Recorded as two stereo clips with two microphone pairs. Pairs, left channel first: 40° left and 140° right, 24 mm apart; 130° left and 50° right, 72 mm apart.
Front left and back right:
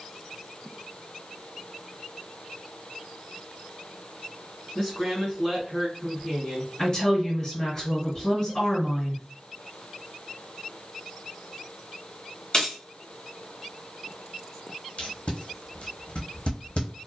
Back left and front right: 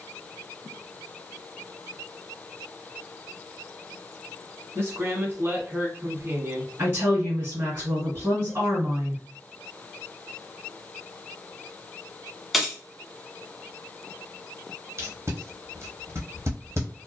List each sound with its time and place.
4.8 s a man speaking: 40° right, 1.3 m
6.8 s a woman speaking: 20° right, 1.8 m
12.5 s keys jangling: 35° left, 1.0 m
15.0 s tape being pulled: straight ahead, 1.1 m